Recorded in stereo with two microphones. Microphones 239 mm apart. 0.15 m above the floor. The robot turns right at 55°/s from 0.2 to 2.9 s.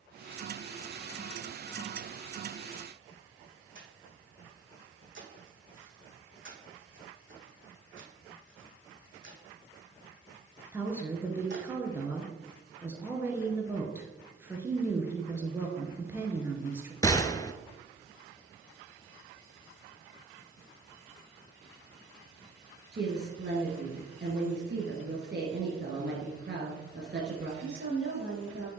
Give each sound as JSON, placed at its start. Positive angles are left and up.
{"t": 3.8, "sound": "breathing", "side_deg": -50, "distance_m": 2.5}
{"t": 10.7, "sound": "a woman speaking", "side_deg": -10, "distance_m": 1.9}
{"t": 17.0, "sound": "a gunshot", "side_deg": 15, "distance_m": 0.7}
{"t": 22.9, "sound": "a woman speaking", "side_deg": -45, "distance_m": 2.5}
{"t": 27.6, "sound": "a woman speaking", "side_deg": -65, "distance_m": 3.5}